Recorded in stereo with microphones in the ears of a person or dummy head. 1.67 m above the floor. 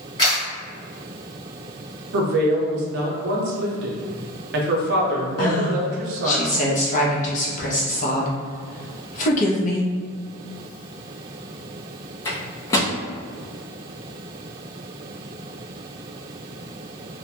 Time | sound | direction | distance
0.2 | a camera shutter | 25° left (ahead or behind) | 1.4 m
2.1 | a woman speaking | 50° right (ahead or behind) | 0.6 m
5.4 | a woman speaking | 40° left (ahead or behind) | 0.7 m
12.2 | a microwave | 15° left (ahead or behind) | 0.6 m